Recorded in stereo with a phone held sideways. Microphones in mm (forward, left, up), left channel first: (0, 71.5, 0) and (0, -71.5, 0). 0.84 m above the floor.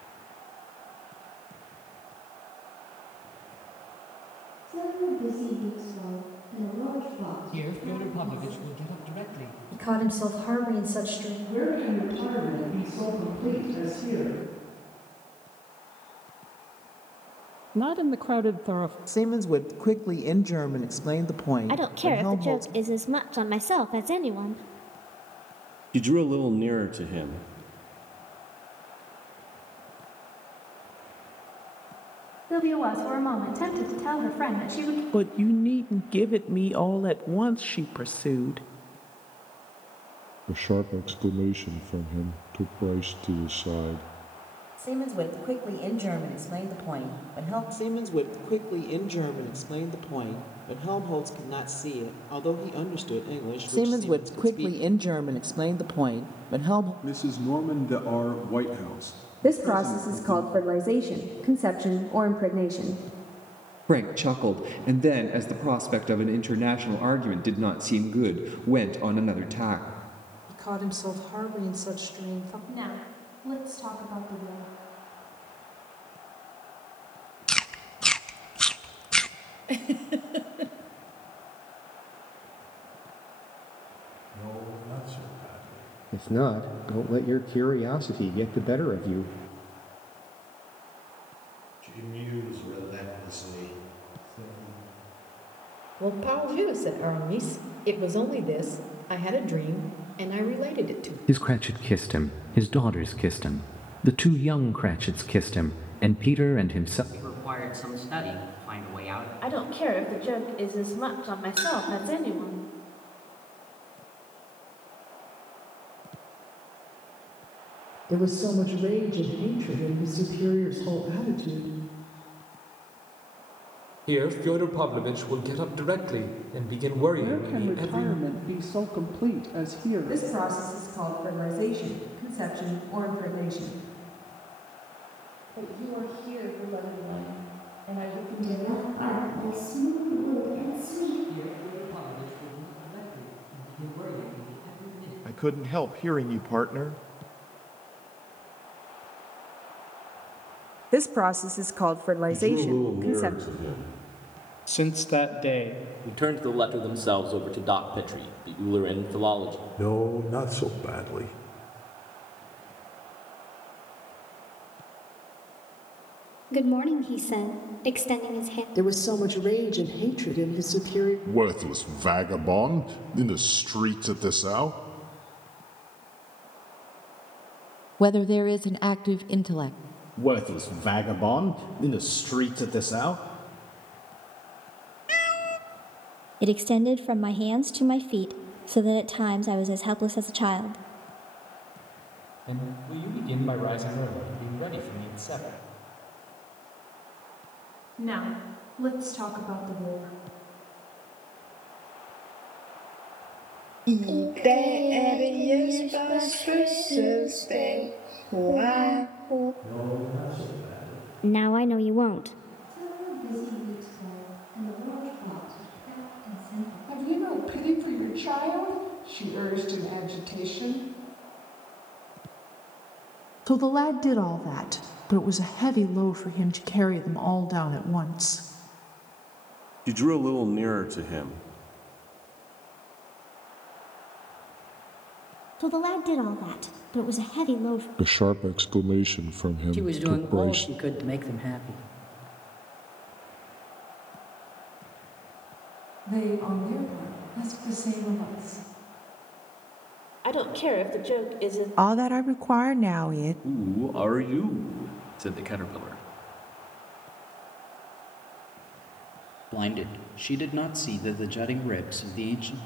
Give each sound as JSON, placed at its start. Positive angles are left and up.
{"t": 4.7, "sound": "a woman speaking", "side_deg": -55, "distance_m": 8.5}
{"t": 7.5, "sound": "a man speaking", "side_deg": 70, "distance_m": 4.5}
{"t": 9.7, "sound": "a woman speaking", "side_deg": -15, "distance_m": 3.5}
{"t": 11.5, "sound": "a woman speaking", "side_deg": -55, "distance_m": 9.0}
{"t": 17.8, "sound": "a woman speaking", "side_deg": -40, "distance_m": 0.6}
{"t": 19.1, "sound": "a woman speaking", "side_deg": 25, "distance_m": 1.0}
{"t": 21.7, "sound": "a woman speaking", "side_deg": -50, "distance_m": 0.8}
{"t": 25.9, "sound": "a man speaking", "side_deg": -65, "distance_m": 0.9}
{"t": 32.5, "sound": "a woman speaking", "side_deg": 10, "distance_m": 4.5}
{"t": 35.1, "sound": "a woman speaking", "side_deg": 10, "distance_m": 0.7}
{"t": 40.5, "sound": "a man speaking", "side_deg": -55, "distance_m": 0.6}
{"t": 44.8, "sound": "a woman speaking", "side_deg": -15, "distance_m": 4.0}
{"t": 47.7, "sound": "a woman speaking", "side_deg": 45, "distance_m": 2.0}
{"t": 53.7, "sound": "a woman speaking", "side_deg": -30, "distance_m": 0.9}
{"t": 57.0, "sound": "a man speaking", "side_deg": 20, "distance_m": 1.8}
{"t": 59.4, "sound": "a woman speaking", "side_deg": -25, "distance_m": 1.5}
{"t": 63.9, "sound": "a woman speaking", "side_deg": -65, "distance_m": 1.1}
{"t": 70.5, "sound": "a woman speaking", "side_deg": -30, "distance_m": 3.0}
{"t": 72.7, "sound": "a woman speaking", "side_deg": -30, "distance_m": 6.0}
{"t": 77.5, "sound": "chewing", "side_deg": 5, "distance_m": 0.5}
{"t": 79.7, "sound": "a giggle", "side_deg": -65, "distance_m": 1.3}
{"t": 84.3, "sound": "a man speaking", "side_deg": -40, "distance_m": 6.5}
{"t": 86.1, "sound": "a man speaking", "side_deg": 35, "distance_m": 1.0}
{"t": 91.8, "sound": "a man speaking", "side_deg": -65, "distance_m": 9.5}
{"t": 96.0, "sound": "a woman speaking", "side_deg": -65, "distance_m": 2.5}
{"t": 101.3, "sound": "a man speaking", "side_deg": 10, "distance_m": 0.7}
{"t": 107.1, "sound": "a man speaking", "side_deg": -10, "distance_m": 6.5}
{"t": 109.4, "sound": "a woman speaking", "side_deg": 10, "distance_m": 3.0}
{"t": 111.6, "sound": "a clink", "side_deg": -40, "distance_m": 7.0}
{"t": 118.1, "sound": "a woman speaking", "side_deg": -25, "distance_m": 3.5}
{"t": 124.1, "sound": "a man speaking", "side_deg": -30, "distance_m": 3.0}
{"t": 127.2, "sound": "a woman speaking", "side_deg": -35, "distance_m": 1.6}
{"t": 130.1, "sound": "a woman speaking", "side_deg": -30, "distance_m": 5.0}
{"t": 135.6, "sound": "a woman speaking", "side_deg": -60, "distance_m": 4.5}
{"t": 138.3, "sound": "a woman speaking", "side_deg": -85, "distance_m": 9.5}
{"t": 141.3, "sound": "a man speaking", "side_deg": -40, "distance_m": 6.5}
{"t": 145.2, "sound": "a man speaking", "side_deg": 0, "distance_m": 0.7}
{"t": 150.9, "sound": "a woman speaking", "side_deg": -15, "distance_m": 0.8}
{"t": 152.3, "sound": "a man speaking", "side_deg": -35, "distance_m": 2.0}
{"t": 154.7, "sound": "a man speaking", "side_deg": 55, "distance_m": 1.6}
{"t": 156.1, "sound": "a man speaking", "side_deg": -30, "distance_m": 1.8}
{"t": 159.8, "sound": "a man speaking", "side_deg": 20, "distance_m": 2.5}
{"t": 166.5, "sound": "a woman speaking", "side_deg": 60, "distance_m": 2.0}
{"t": 168.8, "sound": "a woman speaking", "side_deg": 25, "distance_m": 2.5}
{"t": 171.3, "sound": "a man speaking", "side_deg": -35, "distance_m": 0.9}
{"t": 178.0, "sound": "a woman speaking", "side_deg": 35, "distance_m": 0.6}
{"t": 180.2, "sound": "a man speaking", "side_deg": 30, "distance_m": 1.1}
{"t": 185.1, "sound": "a cat meowing", "side_deg": 65, "distance_m": 0.6}
{"t": 186.4, "sound": "a woman speaking", "side_deg": -40, "distance_m": 0.8}
{"t": 192.5, "sound": "a man speaking", "side_deg": 40, "distance_m": 4.0}
{"t": 198.0, "sound": "a woman speaking", "side_deg": -25, "distance_m": 7.0}
{"t": 203.9, "sound": "singing", "side_deg": -70, "distance_m": 0.7}
{"t": 209.6, "sound": "a man speaking", "side_deg": -45, "distance_m": 8.5}
{"t": 211.2, "sound": "a woman speaking", "side_deg": 55, "distance_m": 0.5}
{"t": 212.7, "sound": "a woman speaking", "side_deg": -80, "distance_m": 9.0}
{"t": 216.9, "sound": "a woman speaking", "side_deg": -40, "distance_m": 7.0}
{"t": 223.5, "sound": "a woman speaking", "side_deg": 25, "distance_m": 0.9}
{"t": 229.9, "sound": "a man speaking", "side_deg": -20, "distance_m": 1.3}
{"t": 235.6, "sound": "a woman speaking", "side_deg": 45, "distance_m": 1.1}
{"t": 238.0, "sound": "a man speaking", "side_deg": -40, "distance_m": 0.5}
{"t": 239.7, "sound": "a man speaking", "side_deg": -5, "distance_m": 2.0}
{"t": 246.1, "sound": "a woman speaking", "side_deg": -25, "distance_m": 7.0}
{"t": 250.2, "sound": "a woman speaking", "side_deg": 55, "distance_m": 2.5}
{"t": 251.8, "sound": "a woman speaking", "side_deg": -15, "distance_m": 0.6}
{"t": 253.4, "sound": "a man speaking", "side_deg": -5, "distance_m": 2.0}
{"t": 259.5, "sound": "a man speaking", "side_deg": 70, "distance_m": 1.9}